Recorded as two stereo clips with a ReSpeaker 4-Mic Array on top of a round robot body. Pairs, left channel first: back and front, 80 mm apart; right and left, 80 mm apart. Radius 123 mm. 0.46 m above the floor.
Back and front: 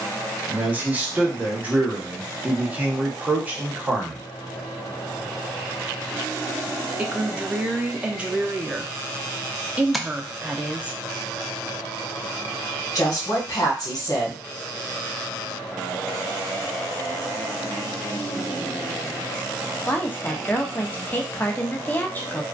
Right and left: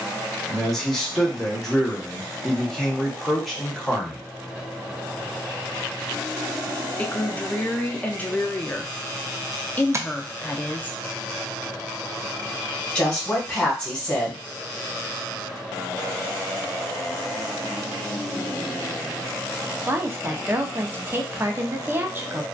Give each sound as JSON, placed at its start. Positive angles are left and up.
{"t": 0.5, "sound": "a man speaking", "azimuth_deg": -10, "distance_m": 1.2}
{"t": 7.0, "sound": "a woman speaking", "azimuth_deg": -50, "distance_m": 0.7}
{"t": 9.9, "sound": "tapping", "azimuth_deg": 90, "distance_m": 0.5}
{"t": 12.9, "sound": "a woman speaking", "azimuth_deg": -165, "distance_m": 1.9}
{"t": 19.9, "sound": "a woman speaking", "azimuth_deg": 130, "distance_m": 0.8}